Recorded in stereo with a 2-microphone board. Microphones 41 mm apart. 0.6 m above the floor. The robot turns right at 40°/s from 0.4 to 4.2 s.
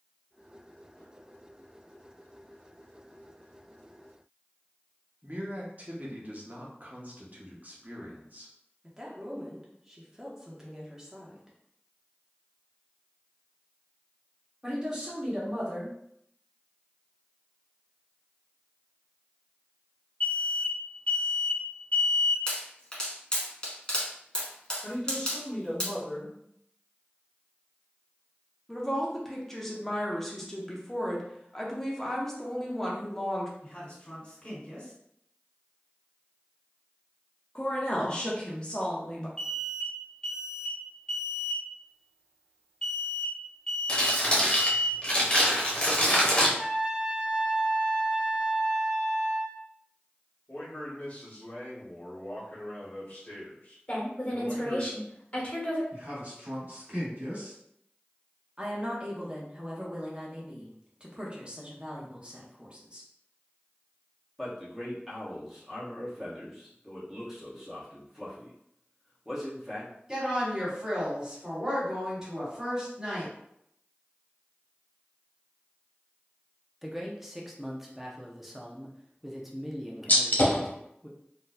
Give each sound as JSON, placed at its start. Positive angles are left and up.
{"t": 5.2, "sound": "a man speaking", "side_deg": -45, "distance_m": 0.9}
{"t": 8.8, "sound": "a woman speaking", "side_deg": -15, "distance_m": 0.9}
{"t": 14.6, "sound": "a man speaking", "side_deg": -20, "distance_m": 1.5}
{"t": 20.2, "sound": "an alarm", "side_deg": 35, "distance_m": 1.4}
{"t": 22.5, "sound": "a pop", "side_deg": 25, "distance_m": 1.1}
{"t": 24.8, "sound": "a man speaking", "side_deg": 20, "distance_m": 1.6}
{"t": 28.7, "sound": "a woman speaking", "side_deg": 5, "distance_m": 0.8}
{"t": 33.6, "sound": "a man speaking", "side_deg": 30, "distance_m": 2.0}
{"t": 37.5, "sound": "a woman speaking", "side_deg": 25, "distance_m": 0.7}
{"t": 39.4, "sound": "an alarm", "side_deg": 10, "distance_m": 0.8}
{"t": 43.9, "sound": "crumpling", "side_deg": 25, "distance_m": 0.9}
{"t": 46.6, "sound": "a trumpet", "side_deg": -25, "distance_m": 0.6}
{"t": 50.5, "sound": "a man speaking", "side_deg": 30, "distance_m": 1.4}
{"t": 53.9, "sound": "a woman speaking", "side_deg": 30, "distance_m": 1.5}
{"t": 55.9, "sound": "a man speaking", "side_deg": -55, "distance_m": 1.4}
{"t": 58.6, "sound": "a woman speaking", "side_deg": -30, "distance_m": 0.8}
{"t": 64.4, "sound": "a man speaking", "side_deg": -10, "distance_m": 1.1}
{"t": 70.1, "sound": "a woman speaking", "side_deg": -15, "distance_m": 1.8}
{"t": 76.8, "sound": "a man speaking", "side_deg": -5, "distance_m": 0.6}
{"t": 80.1, "sound": "a gunshot", "side_deg": 50, "distance_m": 0.7}